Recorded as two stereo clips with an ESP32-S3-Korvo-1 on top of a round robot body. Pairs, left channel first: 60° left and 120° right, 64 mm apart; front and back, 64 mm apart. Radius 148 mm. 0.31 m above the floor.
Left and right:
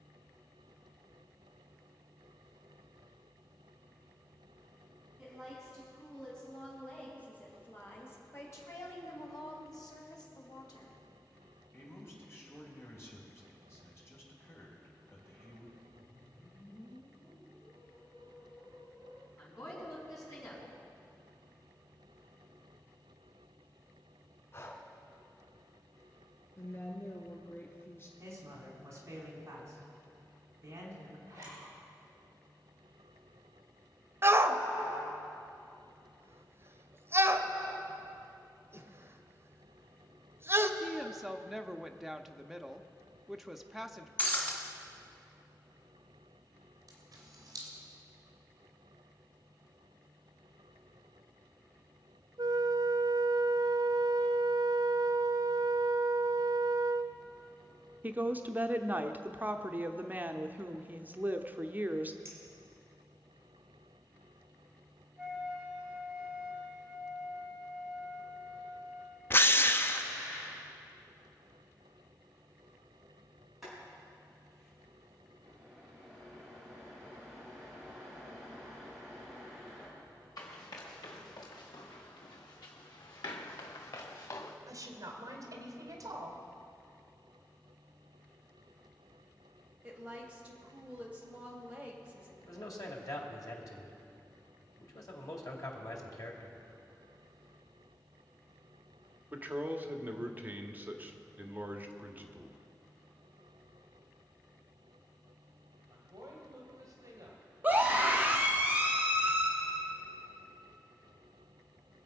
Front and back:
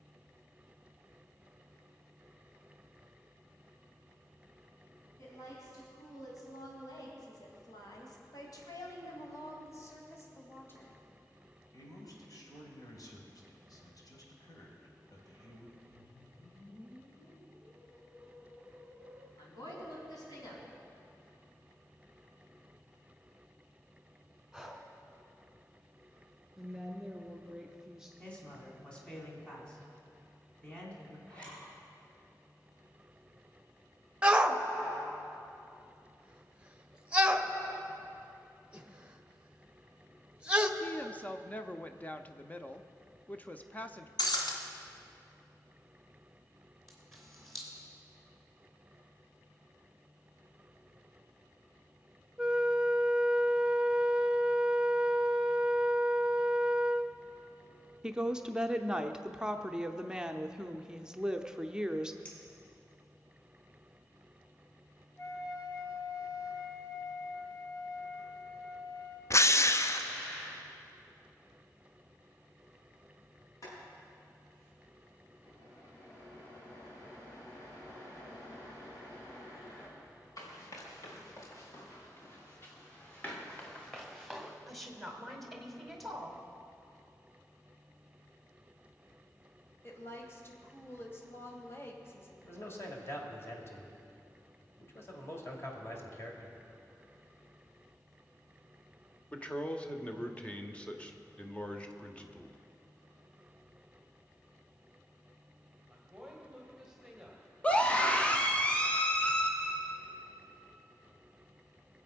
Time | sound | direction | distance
5.2 | a woman speaking | 40° right | 3.5 m
11.7 | a man speaking | 10° left | 3 m
15.9 | a whoosh | 10° left | 5.5 m
19.4 | a woman speaking | 20° left | 5 m
24.5 | breathing | 95° left | 2.5 m
26.6 | a woman speaking | 100° left | 2 m
28.2 | a man speaking | 75° right | 3.5 m
31.3 | a zipper | 70° right | 4.5 m
34.2 | a shout | 120° right | 1.3 m
40.8 | a woman speaking | 35° right | 0.9 m
44.2 | breaking glass | 10° right | 1.6 m
46.9 | a camera shutter | 90° right | 3.5 m
52.4 | a flute | 105° right | 0.6 m
58.0 | a woman speaking | 115° right | 0.9 m
62.2 | a clink | 65° right | 2.5 m
65.2 | a flute | 40° right | 2.5 m
69.3 | a drill | 20° left | 0.9 m
73.6 | boiling | 35° right | 6 m
80.4 | running footsteps | 35° left | 3.5 m
84.7 | a woman speaking | 90° right | 2.5 m
89.8 | a woman speaking | 50° right | 2.5 m
92.4 | a man speaking | 45° left | 2.5 m
99.3 | a man speaking | 65° right | 1.4 m
105.9 | a woman speaking | 100° right | 2.5 m
107.6 | a scream | 65° right | 1.5 m